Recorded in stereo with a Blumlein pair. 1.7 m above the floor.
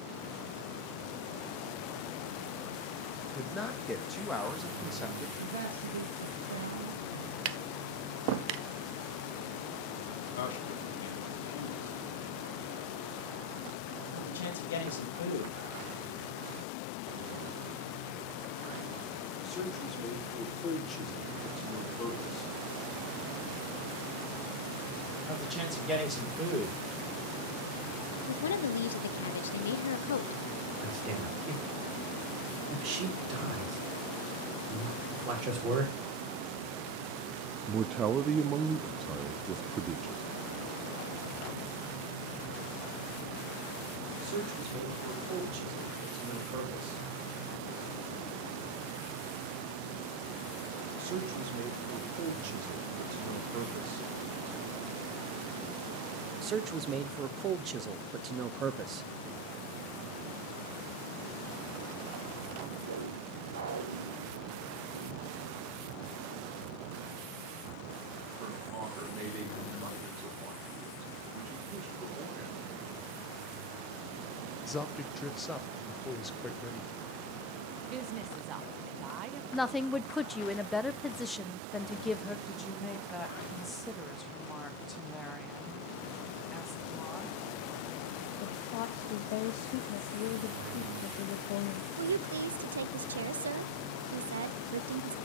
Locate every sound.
3.2 s a man speaking: 10° left, 2.5 m
5.4 s a man speaking: 60° right, 2 m
7.5 s tapping: 45° right, 0.9 m
10.2 s a man speaking: 60° left, 3.5 m
14.1 s a man speaking: 60° left, 3.5 m
19.4 s a man speaking: 15° left, 4.5 m
25.3 s a man speaking: 5° right, 6 m
28.3 s a woman speaking: 65° left, 0.9 m
30.8 s a man speaking: 30° right, 5 m
37.7 s a man speaking: 25° right, 0.6 m
44.2 s a man speaking: 40° right, 6.5 m
51.0 s a man speaking: 50° right, 1.8 m
56.4 s a man speaking: 30° right, 1.1 m
62.8 s a whoosh: 60° right, 2.5 m
68.4 s a man speaking: 30° right, 6 m
74.7 s a man speaking: 10° left, 1.1 m
77.9 s a woman speaking: 35° right, 1.4 m
79.5 s a woman speaking: 10° left, 0.9 m
82.5 s a woman speaking: 10° left, 2.5 m
88.4 s a woman speaking: 45° left, 0.8 m
92.0 s a woman speaking: 70° right, 0.6 m